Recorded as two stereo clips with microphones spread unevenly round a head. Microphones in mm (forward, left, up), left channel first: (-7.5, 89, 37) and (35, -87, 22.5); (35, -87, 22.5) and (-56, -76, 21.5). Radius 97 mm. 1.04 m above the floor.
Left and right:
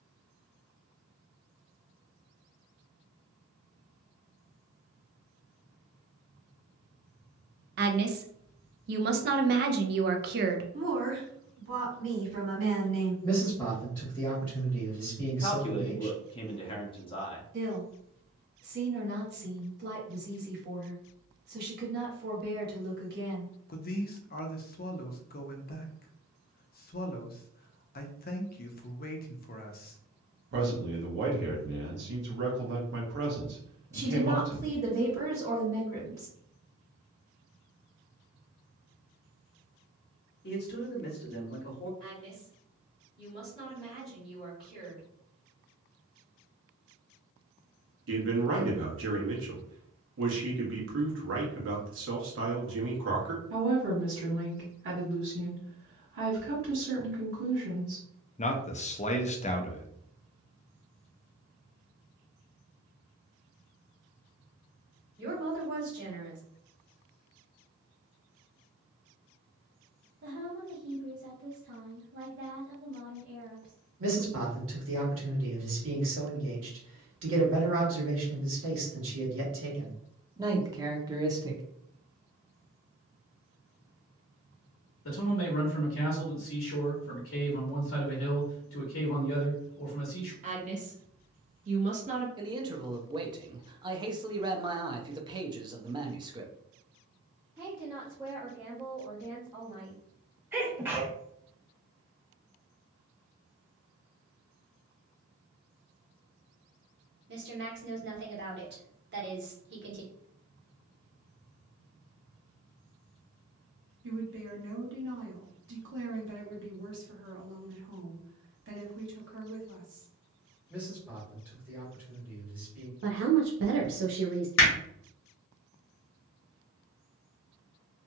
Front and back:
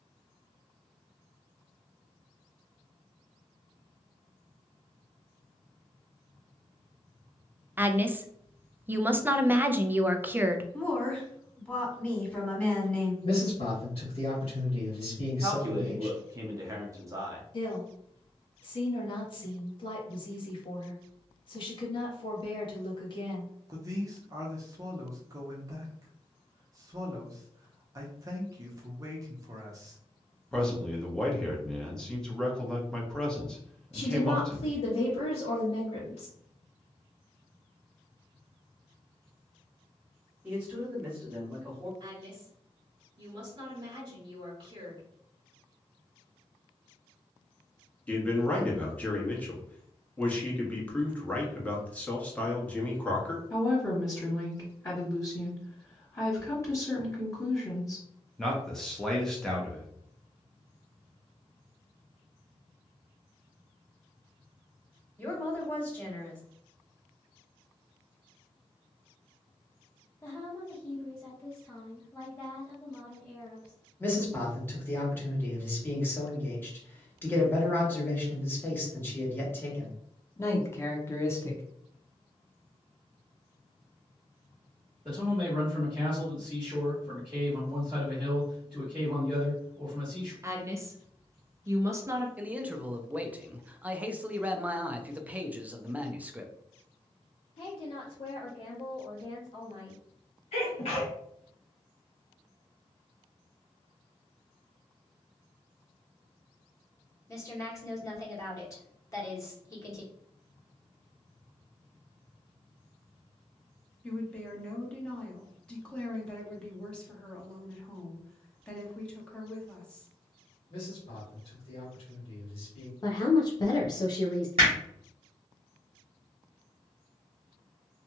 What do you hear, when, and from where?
7.8 s a woman speaking: 115° right, 0.5 m
10.7 s a woman speaking: 85° right, 1.9 m
13.2 s a man speaking: 20° left, 1.1 m
15.4 s a man speaking: 155° left, 0.7 m
17.5 s a woman speaking: 40° right, 1.4 m
23.7 s a man speaking: 125° left, 0.6 m
30.5 s a man speaking: 90° right, 1.0 m
33.9 s a woman speaking: 5° right, 1.0 m
40.4 s a man speaking: 100° left, 1.0 m
42.0 s a woman speaking: 160° right, 1.3 m
48.1 s a man speaking: 85° right, 1.2 m
53.5 s a woman speaking: 65° right, 1.6 m
58.4 s a man speaking: 75° left, 0.5 m
65.2 s a woman speaking: 80° right, 1.8 m
70.2 s a woman speaking: 75° right, 1.1 m
74.0 s a man speaking: 75° right, 1.5 m
80.4 s a man speaking: 35° right, 0.8 m
85.0 s a man speaking: 95° left, 0.9 m
90.4 s a woman speaking: 125° right, 0.8 m
92.4 s a man speaking: 120° right, 0.6 m
97.6 s a woman speaking: straight ahead, 0.9 m
100.5 s a sneeze: straight ahead, 1.2 m
107.3 s a woman speaking: 60° right, 1.4 m
114.0 s a woman speaking: 85° right, 1.2 m
120.7 s a man speaking: straight ahead, 1.4 m
123.0 s a woman speaking: 60° right, 0.5 m
124.6 s hammering: 115° left, 0.8 m